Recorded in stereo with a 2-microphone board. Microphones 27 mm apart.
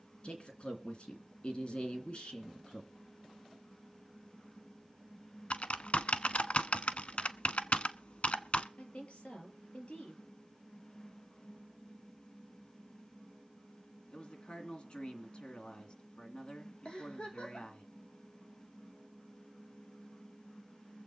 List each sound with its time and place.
0.2 s a man speaking: 40° left (ahead or behind), 2 m
5.5 s typing on a keyboard: 50° left (ahead or behind), 0.7 m
8.8 s a woman speaking: 50° left (ahead or behind), 5 m
14.1 s a man speaking: 40° left (ahead or behind), 2.5 m
16.9 s a giggle: 40° left (ahead or behind), 3 m